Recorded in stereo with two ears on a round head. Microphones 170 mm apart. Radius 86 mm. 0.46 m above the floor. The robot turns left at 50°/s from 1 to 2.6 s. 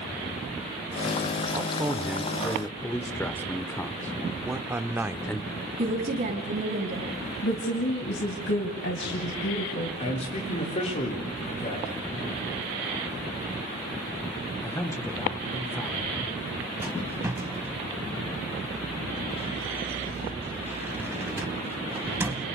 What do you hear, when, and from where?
1.5 s a man speaking: 20° right (ahead or behind), 1.6 m; by 5.4 s 10° left (ahead or behind), 1.6 m
4.4 s a man speaking: 10° right (ahead or behind), 0.9 m
5.8 s a woman speaking: 45° right (ahead or behind), 5 m
7.4 s a woman speaking: 70° left (ahead or behind), 3 m
10.0 s a man speaking: 35° left (ahead or behind), 8 m
14.6 s a man speaking: 15° left (ahead or behind), 2 m
16.8 s a rattle: 10° right (ahead or behind), 1.3 m